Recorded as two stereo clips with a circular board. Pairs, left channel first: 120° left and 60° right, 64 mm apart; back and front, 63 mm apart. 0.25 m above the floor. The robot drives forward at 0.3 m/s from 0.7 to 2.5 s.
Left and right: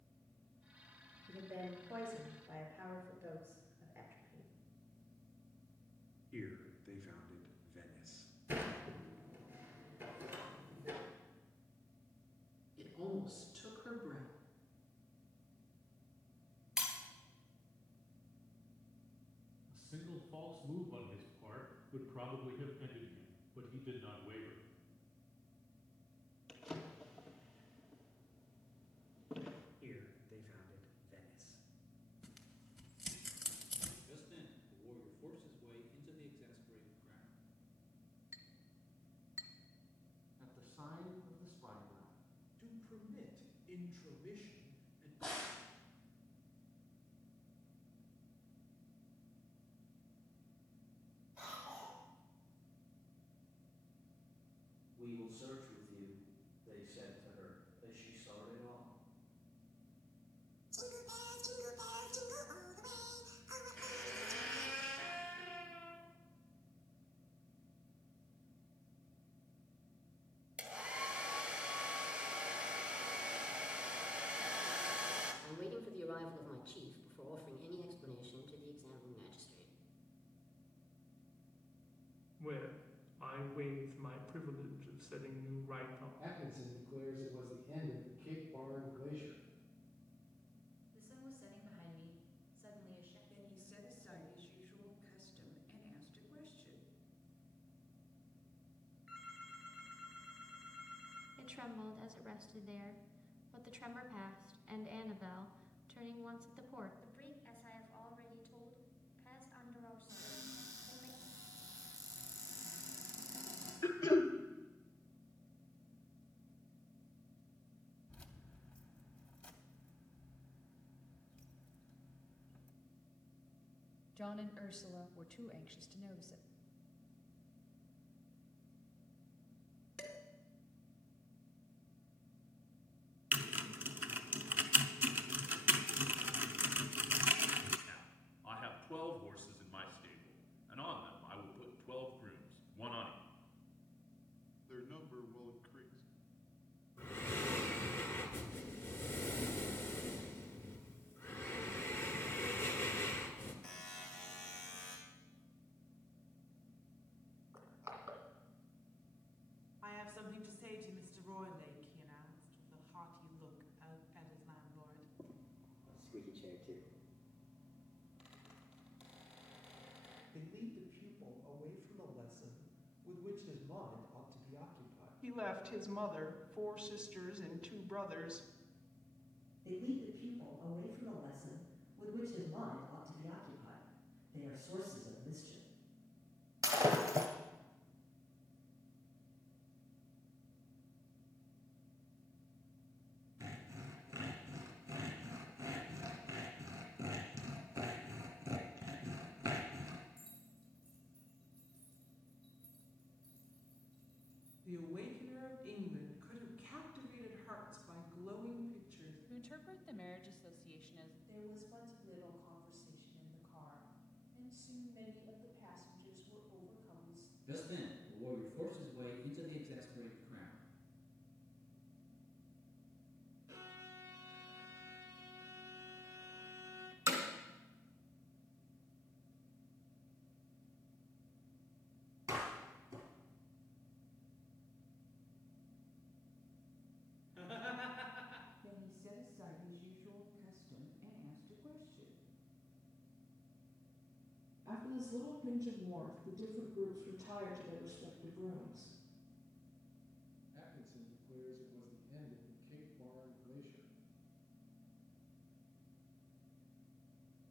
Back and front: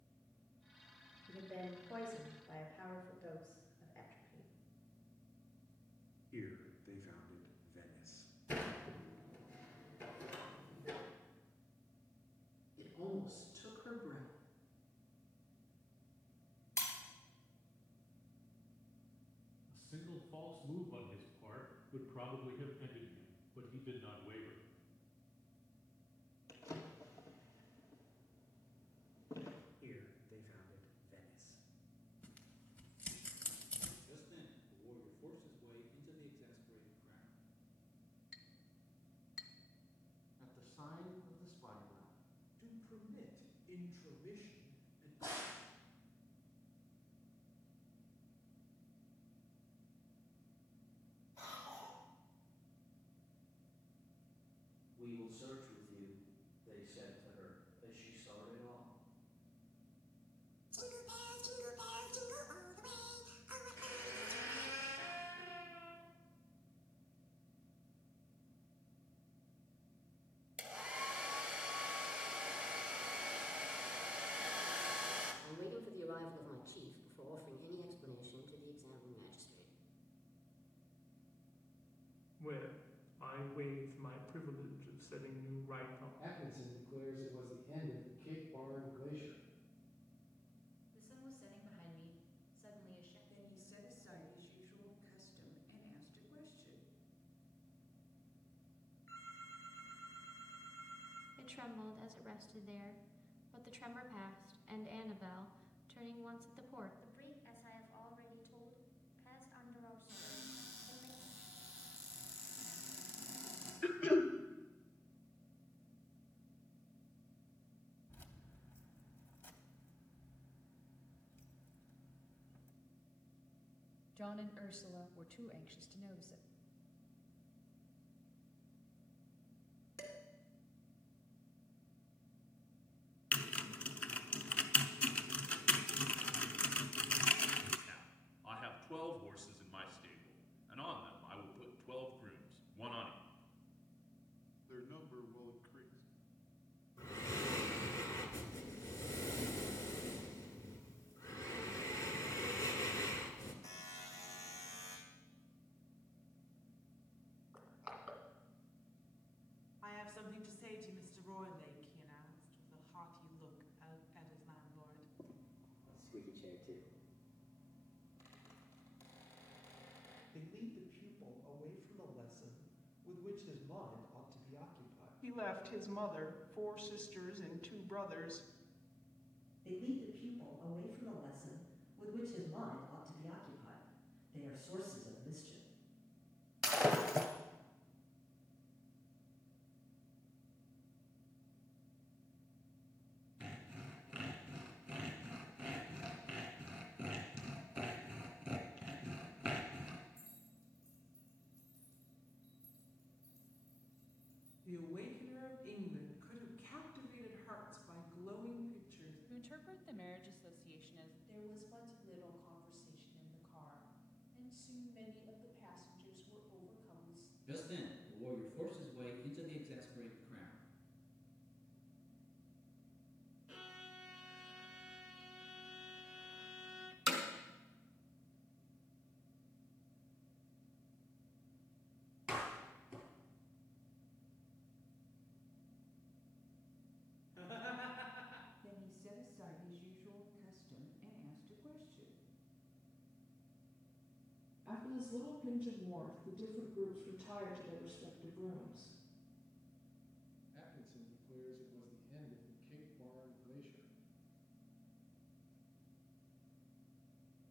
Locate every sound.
1.3 s a woman speaking: 110° right, 4.5 m; by 4.5 s 115° right, 4.5 m
6.3 s a man speaking: 155° right, 3 m
8.5 s a sliding door: 115° right, 2.5 m
12.8 s a woman speaking: 155° right, 3.5 m
16.8 s breaking glass: 145° right, 2.5 m
19.7 s a man speaking: 125° right, 1.7 m
26.5 s a drawer: 160° right, 1.9 m
29.8 s a man speaking: 140° right, 3.5 m
32.2 s tearing paper: 160° right, 1.3 m
34.1 s a man speaking: 160° right, 4.5 m
38.3 s a clink: 80° right, 1.0 m
40.4 s a man speaking: 120° right, 1.9 m
42.6 s a man speaking: 165° right, 3.5 m
45.2 s a crack: 165° right, 5.5 m
51.4 s a cough: 135° right, 4.5 m
55.0 s a man speaking: 120° right, 6 m
60.7 s singing: 65° right, 1.2 m
63.8 s a squeak: 175° right, 2 m
70.6 s a hair dryer: 40° right, 1.6 m
75.4 s a woman speaking: 175° right, 2.5 m
82.4 s a woman speaking: 140° right, 3 m
86.2 s a man speaking: 125° right, 6 m
90.9 s a woman speaking: 115° right, 3.5 m
93.3 s a woman speaking: straight behind, 2.5 m
99.1 s a phone ringing: 145° right, 3 m
101.4 s a woman speaking: 35° right, 1.0 m
107.0 s a woman speaking: 160° left, 2 m
110.1 s a cupboard door: 80° right, 3 m
113.8 s throat clearing: 120° left, 1.1 m
118.1 s keys jangling: 170° left, 0.8 m
124.2 s a woman speaking: 150° left, 1.0 m
130.0 s dishes clattering: 165° right, 2 m
133.3 s typing on a keyboard: 115° right, 0.6 m
137.9 s a man speaking: 100° left, 1.4 m
144.7 s a man speaking: 170° right, 1.6 m
147.0 s breathing: 165° left, 1.7 m
153.6 s a buzzer: 165° right, 3 m
157.5 s crushing: 70° right, 1.9 m
159.8 s a woman speaking: 115° right, 1.9 m
165.2 s a squeak: 135° right, 2.5 m
170.3 s a man speaking: 110° right, 4.5 m
175.2 s a woman speaking: 125° right, 1.4 m
179.7 s a man speaking: 90° right, 5.5 m
186.6 s breaking glass: 80° right, 1.6 m
193.4 s sawing: 75° right, 2 m
200.2 s keys jangling: 160° right, 6.5 m
204.7 s a woman speaking: 125° right, 3 m
209.3 s a woman speaking: 135° left, 1.1 m
211.3 s a woman speaking: 95° right, 5 m
217.5 s a man speaking: 80° right, 5.5 m
223.5 s a violin: 75° right, 1.1 m
227.1 s hammering: 90° right, 2 m
232.3 s a door slam: 80° right, 3.5 m
237.3 s laughter: 145° right, 4 m
238.6 s a woman speaking: 75° right, 1.9 m
244.7 s a woman speaking: 75° right, 6 m
250.5 s a man speaking: 80° right, 6 m